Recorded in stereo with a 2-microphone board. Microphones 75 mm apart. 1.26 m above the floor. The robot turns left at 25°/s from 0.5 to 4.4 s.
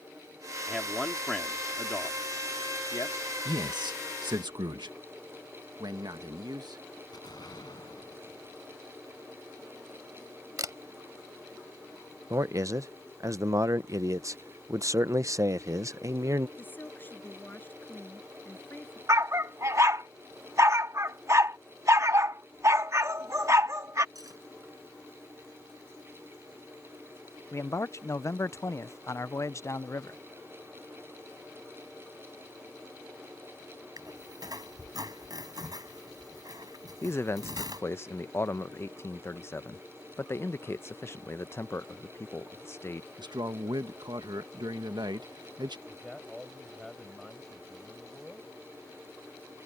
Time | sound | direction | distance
0.7 | a man speaking | 5° right (ahead or behind) | ?
3.5 | a man speaking | 65° right (ahead or behind) | ?
5.8 | a man speaking | 65° right (ahead or behind) | ?
7.1 | an explosion | 70° left (ahead or behind) | ?
10.6 | a camera shutter | 55° right (ahead or behind) | ?
12.3 | a man speaking | 45° right (ahead or behind) | ?
16.6 | a woman speaking | 25° left (ahead or behind) | ?
19.1 | a dog barking | 40° right (ahead or behind) | ?
24.1 | cutlery clinking | 55° right (ahead or behind) | ?
27.5 | a man speaking | 40° left (ahead or behind) | ?
34.0 | a squeak | 60° right (ahead or behind) | ?
37.0 | a man speaking | 35° left (ahead or behind) | ?
43.2 | a man speaking | 80° right | ?
45.9 | a man speaking | 5° left (ahead or behind) | ?